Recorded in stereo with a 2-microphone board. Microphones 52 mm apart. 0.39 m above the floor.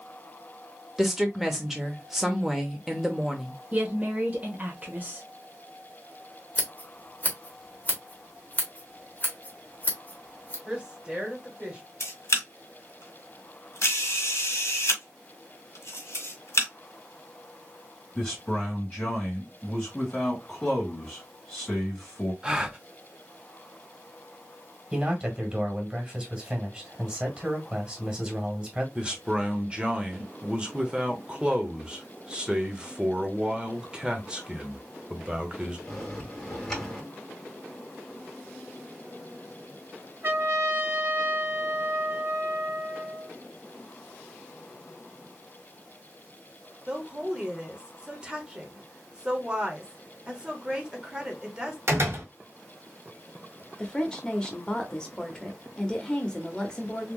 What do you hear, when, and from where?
1.0 s a woman speaking: 5° right (ahead or behind), 0.8 m
3.7 s a woman speaking: 30° right (ahead or behind), 1.0 m
6.5 s scissors: 35° left (ahead or behind), 1.6 m
10.7 s a woman speaking: 20° right (ahead or behind), 1.9 m
12.0 s a camera shutter: 65° left (ahead or behind), 1.3 m
18.1 s a man speaking: 15° left (ahead or behind), 2 m
22.4 s a gasp: 15° right (ahead or behind), 0.5 m
24.9 s a man speaking: 20° right (ahead or behind), 1.8 m
28.9 s a man speaking: 20° right (ahead or behind), 0.9 m
35.9 s a bell: 5° left (ahead or behind), 2.5 m
40.2 s a trumpet: 50° right (ahead or behind), 1.8 m
46.9 s a woman speaking: 20° right (ahead or behind), 1.0 m
51.9 s a door slam: 55° right (ahead or behind), 1.3 m
53.8 s a woman speaking: 15° left (ahead or behind), 0.9 m